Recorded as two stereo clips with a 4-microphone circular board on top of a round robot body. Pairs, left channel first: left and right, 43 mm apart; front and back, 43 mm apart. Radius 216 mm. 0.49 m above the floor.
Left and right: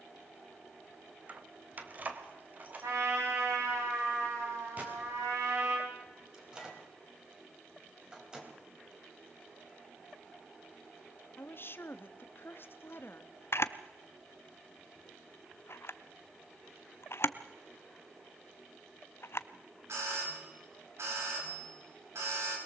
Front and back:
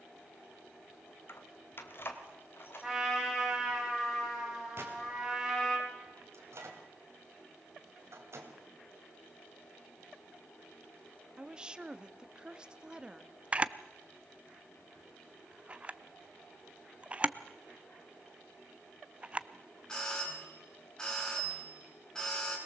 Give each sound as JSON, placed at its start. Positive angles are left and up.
{"t": 1.3, "sound": "keys jangling", "azimuth_deg": -35, "distance_m": 1.4}
{"t": 2.8, "sound": "a trumpet", "azimuth_deg": -95, "distance_m": 6.0}
{"t": 4.8, "sound": "a gunshot", "azimuth_deg": -145, "distance_m": 4.5}
{"t": 6.3, "sound": "a microwave", "azimuth_deg": -165, "distance_m": 3.5}
{"t": 11.4, "sound": "a woman speaking", "azimuth_deg": 115, "distance_m": 1.3}
{"t": 13.5, "sound": "a camera shutter", "azimuth_deg": 115, "distance_m": 0.7}
{"t": 19.9, "sound": "a doorbell", "azimuth_deg": -75, "distance_m": 5.5}